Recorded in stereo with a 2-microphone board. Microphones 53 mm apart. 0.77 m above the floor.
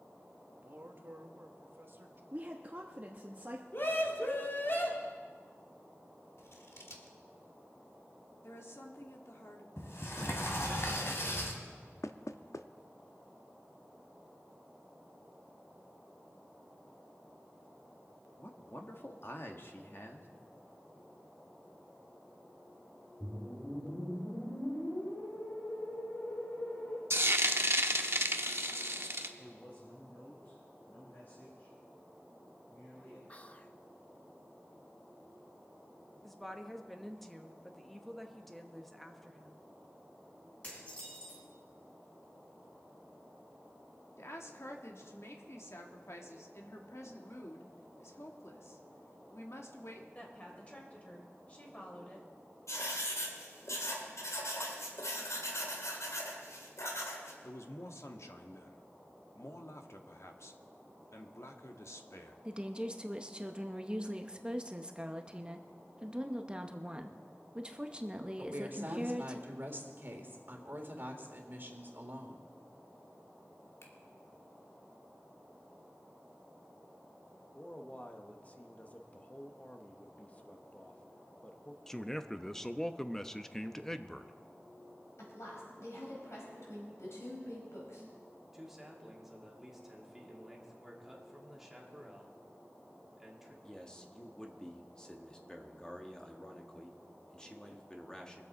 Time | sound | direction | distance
0.6 | a man speaking | 45° right (ahead or behind) | 1.3 m
2.3 | a woman speaking | 30° right (ahead or behind) | 0.9 m
3.7 | a scream | 50° left (ahead or behind) | 1.8 m
6.4 | scissors | 65° left (ahead or behind) | 1.5 m
8.4 | a woman speaking | 55° left (ahead or behind) | 1.6 m
9.8 | a sliding door | 55° left (ahead or behind) | 2 m
12.0 | knocking | 80° left | 0.5 m
18.4 | a man speaking | 50° left (ahead or behind) | 1.3 m
23.2 | a whoosh | 80° left | 6.5 m
27.1 | frying | 60° right (ahead or behind) | 0.8 m
29.4 | a man speaking | 40° left (ahead or behind) | 3 m
33.3 | whispering | 30° left (ahead or behind) | 0.7 m
36.2 | a woman speaking | 5° left (ahead or behind) | 1.0 m
40.6 | dishes clattering | 25° left (ahead or behind) | 4 m
44.2 | a woman speaking | 65° left (ahead or behind) | 1.1 m
50.1 | a woman speaking | 25° left (ahead or behind) | 3 m
52.7 | writing | 80° left | 2 m
57.4 | a man speaking | 65° left (ahead or behind) | 1.0 m
62.5 | a woman speaking | 20° right (ahead or behind) | 0.8 m
68.4 | a woman speaking | 40° right (ahead or behind) | 1.9 m
73.8 | a finger snap | 65° left (ahead or behind) | 1.9 m
77.5 | a man speaking | 30° left (ahead or behind) | 1.0 m
81.9 | a man speaking | 10° left (ahead or behind) | 0.6 m
85.2 | a woman speaking | 70° left (ahead or behind) | 5 m
88.5 | a man speaking | 10° right (ahead or behind) | 2 m
93.6 | a man speaking | 15° left (ahead or behind) | 1.3 m